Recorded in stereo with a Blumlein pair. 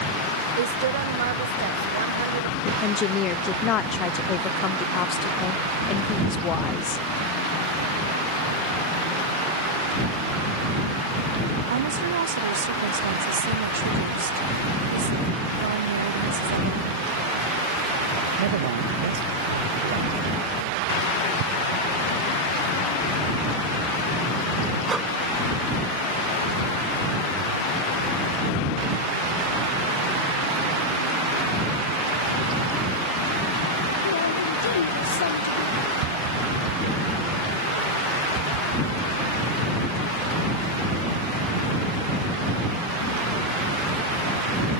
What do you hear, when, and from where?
0.6 s a woman speaking: 60° right
2.6 s a woman speaking: 30° left
11.7 s a woman speaking: 65° right
18.4 s a man speaking: 60° right
24.9 s breathing: 15° right
34.0 s a man speaking: 70° left
36.0 s tapping: 45° right